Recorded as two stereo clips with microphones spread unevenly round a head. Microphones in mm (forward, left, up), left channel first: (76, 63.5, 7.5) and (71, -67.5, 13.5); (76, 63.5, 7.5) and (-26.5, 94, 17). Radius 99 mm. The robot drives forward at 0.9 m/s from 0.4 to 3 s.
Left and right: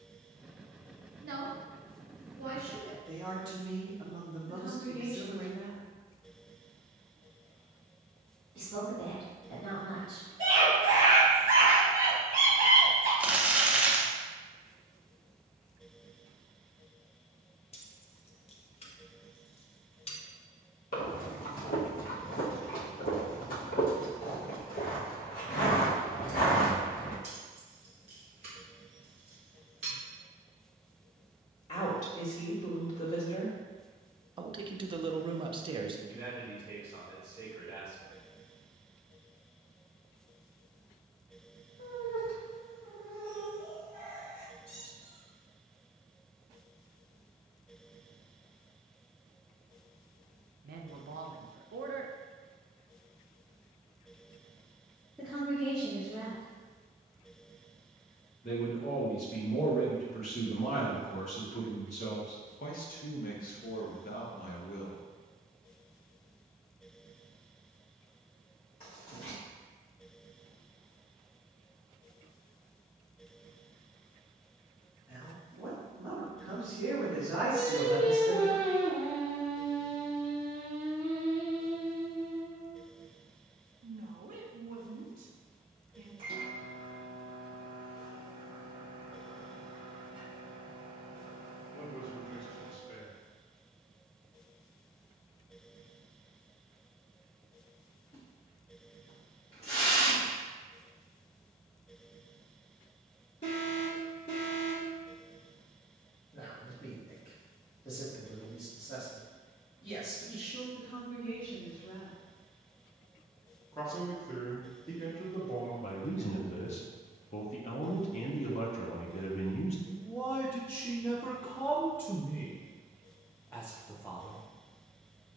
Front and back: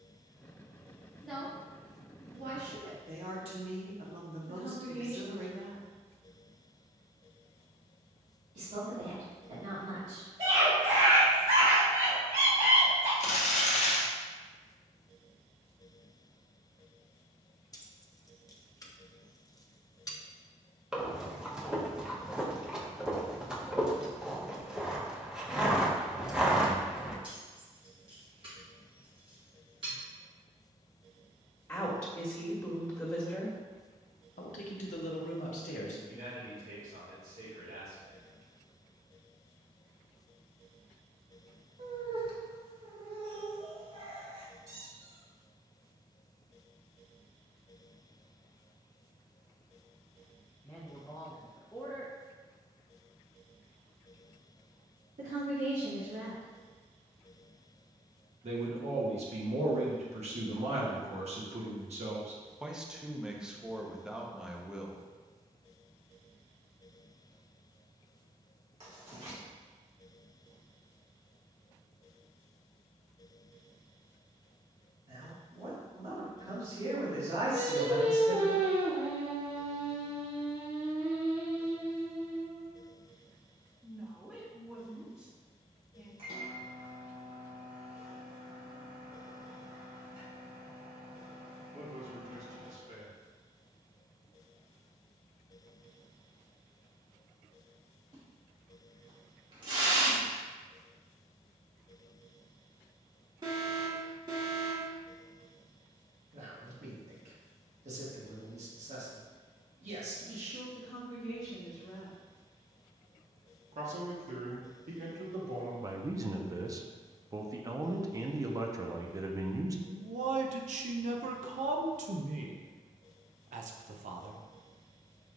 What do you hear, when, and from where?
1.2 s a woman speaking: 100° right, 0.7 m; by 3.0 s 155° right, 1.8 m
3.1 s a woman speaking: 160° right, 0.7 m
4.5 s a woman speaking: 170° right, 0.8 m
8.6 s a woman speaking: 160° left, 1.8 m
10.4 s a scream: 145° right, 1.8 m
13.2 s crumpling: 15° right, 0.6 m
17.7 s keys jangling: 45° left, 0.7 m
20.9 s breathing: 80° left, 0.9 m
27.2 s keys jangling: 140° right, 0.8 m
31.7 s a woman speaking: 55° left, 1.4 m
34.4 s a man speaking: 40° right, 0.6 m
36.1 s a man speaking: 165° right, 2.0 m
41.8 s laughter: 130° left, 1.7 m
44.7 s a squeak: 125° left, 0.9 m
50.6 s a man speaking: 95° right, 0.6 m
55.2 s a woman speaking: straight behind, 0.7 m
58.4 s a man speaking: 145° left, 0.9 m
62.6 s a man speaking: 80° left, 0.8 m
68.8 s writing: 150° left, 1.8 m
75.1 s a man speaking: straight behind, 1.8 m
77.5 s singing: straight behind, 0.8 m
83.8 s a woman speaking: 110° right, 0.7 m
86.2 s a microwave: 155° right, 0.6 m
91.7 s a man speaking: 155° left, 1.7 m
98.1 s a splash: 145° left, 1.9 m
103.4 s an alarm: 120° left, 1.5 m
106.3 s a man speaking: 165° left, 1.4 m
110.8 s a woman speaking: 35° left, 0.9 m
113.7 s a man speaking: 160° left, 1.0 m
115.8 s a man speaking: 105° left, 0.6 m
119.9 s a man speaking: 170° left, 0.5 m